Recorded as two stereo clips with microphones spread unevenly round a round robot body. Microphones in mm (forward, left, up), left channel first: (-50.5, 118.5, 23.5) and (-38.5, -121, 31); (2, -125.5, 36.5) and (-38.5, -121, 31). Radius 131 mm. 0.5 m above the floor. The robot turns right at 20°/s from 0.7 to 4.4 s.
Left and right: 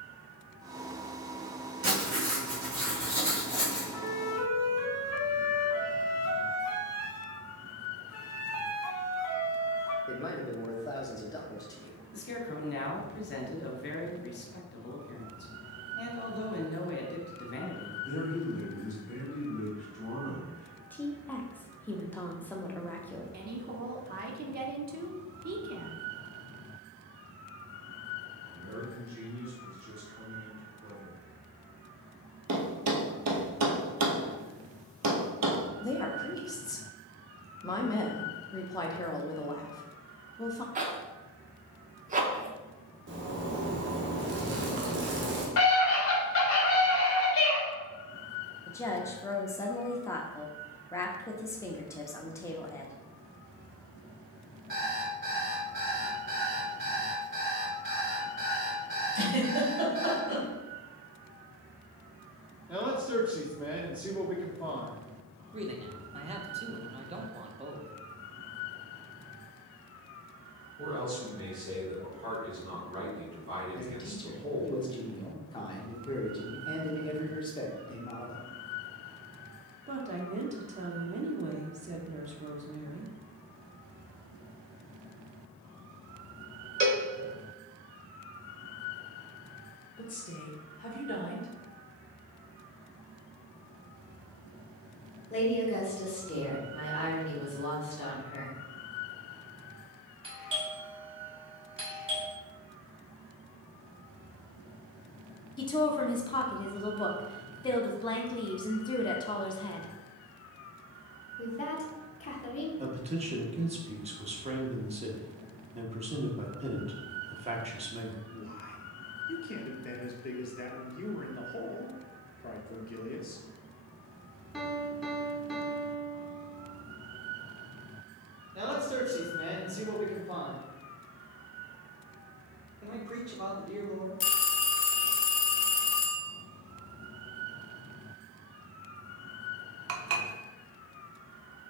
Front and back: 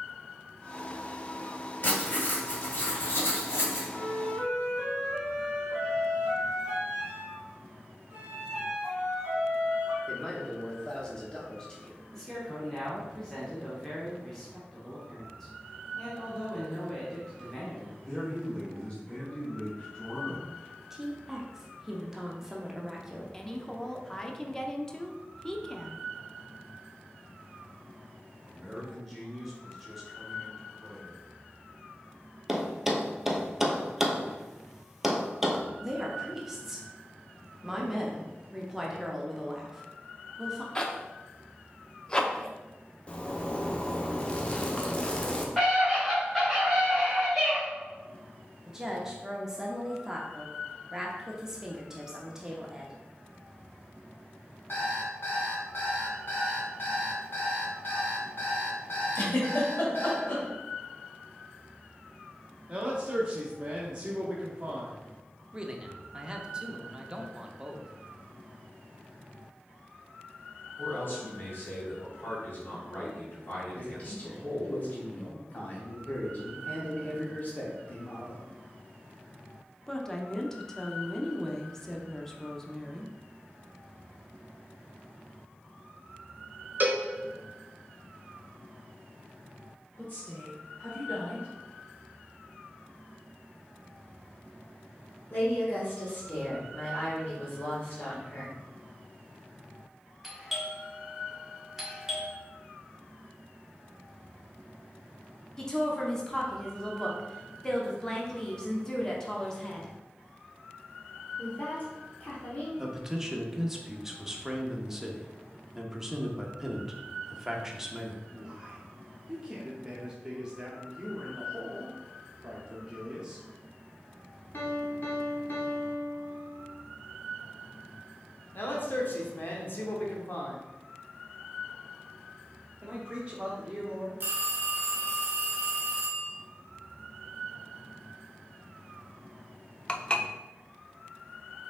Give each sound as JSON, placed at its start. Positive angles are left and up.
{"t": 1.8, "sound": "writing", "azimuth_deg": -50, "distance_m": 2.0}
{"t": 3.9, "sound": "a flute", "azimuth_deg": 95, "distance_m": 1.5}
{"t": 10.1, "sound": "a man speaking", "azimuth_deg": 55, "distance_m": 0.7}
{"t": 12.1, "sound": "a man speaking", "azimuth_deg": 80, "distance_m": 1.0}
{"t": 18.0, "sound": "a man speaking", "azimuth_deg": 55, "distance_m": 1.5}
{"t": 20.9, "sound": "a woman speaking", "azimuth_deg": 155, "distance_m": 0.7}
{"t": 23.3, "sound": "a woman speaking", "azimuth_deg": -85, "distance_m": 0.8}
{"t": 28.5, "sound": "a man speaking", "azimuth_deg": -105, "distance_m": 2.0}
{"t": 32.5, "sound": "a thud", "azimuth_deg": -100, "distance_m": 1.1}
{"t": 35.8, "sound": "a woman speaking", "azimuth_deg": 135, "distance_m": 0.7}
{"t": 40.8, "sound": "a zipper", "azimuth_deg": -70, "distance_m": 0.7}
{"t": 43.1, "sound": "a zipper", "azimuth_deg": -65, "distance_m": 0.9}
{"t": 45.6, "sound": "a scream", "azimuth_deg": 85, "distance_m": 1.8}
{"t": 48.7, "sound": "a woman speaking", "azimuth_deg": 145, "distance_m": 0.7}
{"t": 54.7, "sound": "an alarm clock", "azimuth_deg": -30, "distance_m": 2.0}
{"t": 59.1, "sound": "a giggle", "azimuth_deg": -35, "distance_m": 2.0}
{"t": 62.7, "sound": "a man speaking", "azimuth_deg": -170, "distance_m": 1.0}
{"t": 65.5, "sound": "a man speaking", "azimuth_deg": -140, "distance_m": 0.8}
{"t": 70.8, "sound": "a man speaking", "azimuth_deg": -40, "distance_m": 2.0}
{"t": 73.8, "sound": "a man speaking", "azimuth_deg": 35, "distance_m": 0.8}
{"t": 79.9, "sound": "a woman speaking", "azimuth_deg": -90, "distance_m": 0.8}
{"t": 86.8, "sound": "a cowbell", "azimuth_deg": -145, "distance_m": 1.3}
{"t": 90.0, "sound": "a woman speaking", "azimuth_deg": 45, "distance_m": 1.2}
{"t": 95.3, "sound": "a woman speaking", "azimuth_deg": 35, "distance_m": 1.6}
{"t": 100.2, "sound": "a doorbell", "azimuth_deg": -125, "distance_m": 1.5}
{"t": 105.6, "sound": "a woman speaking", "azimuth_deg": 65, "distance_m": 0.7}
{"t": 111.4, "sound": "a woman speaking", "azimuth_deg": 45, "distance_m": 1.0}
{"t": 112.8, "sound": "a man speaking", "azimuth_deg": -130, "distance_m": 0.9}
{"t": 118.3, "sound": "a man speaking", "azimuth_deg": 120, "distance_m": 0.9}
{"t": 124.5, "sound": "a piano", "azimuth_deg": 5, "distance_m": 0.6}
{"t": 128.6, "sound": "a man speaking", "azimuth_deg": -30, "distance_m": 1.2}
{"t": 132.8, "sound": "a man speaking", "azimuth_deg": -140, "distance_m": 1.1}
{"t": 134.2, "sound": "a phone ringing", "azimuth_deg": 145, "distance_m": 0.7}
{"t": 139.9, "sound": "dishes clattering", "azimuth_deg": -75, "distance_m": 0.6}